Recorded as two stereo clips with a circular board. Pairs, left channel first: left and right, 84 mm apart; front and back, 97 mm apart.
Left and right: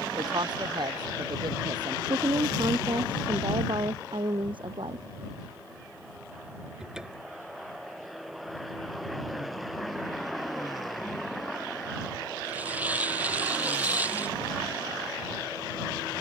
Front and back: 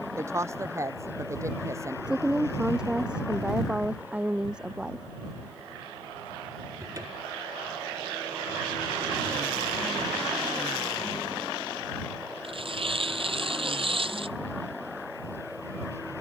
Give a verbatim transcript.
They tossed their heads, but they didn't kiss him. Sickening contrast and diabolic ironies of life.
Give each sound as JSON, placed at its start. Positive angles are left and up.
{"t": 0.2, "sound": "a woman speaking", "azimuth_deg": -120}
{"t": 2.1, "sound": "a woman speaking", "azimuth_deg": -95}
{"t": 6.8, "sound": "a cupboard door", "azimuth_deg": -165}
{"t": 12.4, "sound": "tearing paper", "azimuth_deg": -160}